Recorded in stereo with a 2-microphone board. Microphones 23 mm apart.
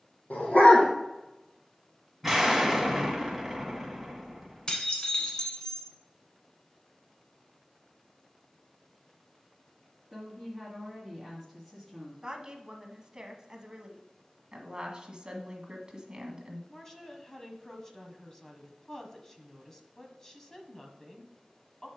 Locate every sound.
0.3 s a dog barking: 80° left, 2.5 m
2.2 s an explosion: 5° right (ahead or behind), 1.7 m
4.7 s dishes clattering: 30° left (ahead or behind), 1.4 m
10.1 s a woman speaking: 10° left (ahead or behind), 1.8 m
12.2 s a woman speaking: 30° right (ahead or behind), 1.1 m
14.5 s a woman speaking: 35° right (ahead or behind), 1.5 m
16.7 s a woman speaking: 20° left (ahead or behind), 1.2 m